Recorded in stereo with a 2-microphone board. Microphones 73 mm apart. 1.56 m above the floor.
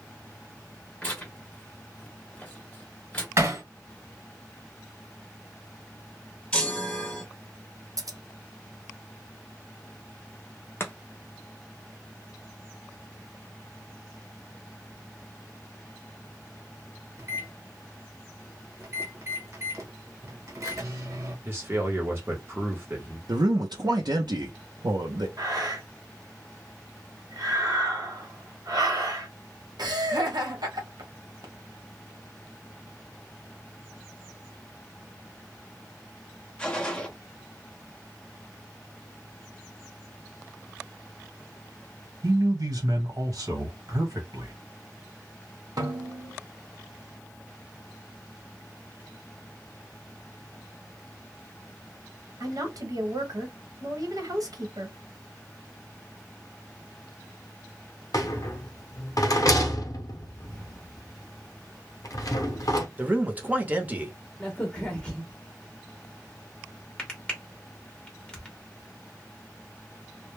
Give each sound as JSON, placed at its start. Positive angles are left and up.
{"t": 1.0, "sound": "tearing paper", "side_deg": 20, "distance_m": 1.5}
{"t": 3.4, "sound": "hammering", "side_deg": -40, "distance_m": 1.7}
{"t": 6.5, "sound": "a chime", "side_deg": 10, "distance_m": 1.7}
{"t": 8.0, "sound": "scissors", "side_deg": -55, "distance_m": 0.6}
{"t": 10.8, "sound": "chopping", "side_deg": 35, "distance_m": 0.5}
{"t": 17.2, "sound": "a microwave", "side_deg": -45, "distance_m": 1.1}
{"t": 21.4, "sound": "a man speaking", "side_deg": -35, "distance_m": 0.8}
{"t": 23.3, "sound": "a man speaking", "side_deg": -70, "distance_m": 0.6}
{"t": 25.4, "sound": "breathing", "side_deg": -55, "distance_m": 1.2}
{"t": 29.8, "sound": "laughter", "side_deg": -75, "distance_m": 1.0}
{"t": 36.6, "sound": "a gunshot", "side_deg": 15, "distance_m": 0.7}
{"t": 42.2, "sound": "a man speaking", "side_deg": -60, "distance_m": 1.3}
{"t": 45.8, "sound": "a snare drum", "side_deg": -65, "distance_m": 0.8}
{"t": 52.4, "sound": "a woman speaking", "side_deg": -60, "distance_m": 1.3}
{"t": 58.1, "sound": "a rattle", "side_deg": 50, "distance_m": 0.6}
{"t": 63.0, "sound": "a man speaking", "side_deg": -20, "distance_m": 0.8}
{"t": 64.4, "sound": "a crack", "side_deg": 10, "distance_m": 1.0}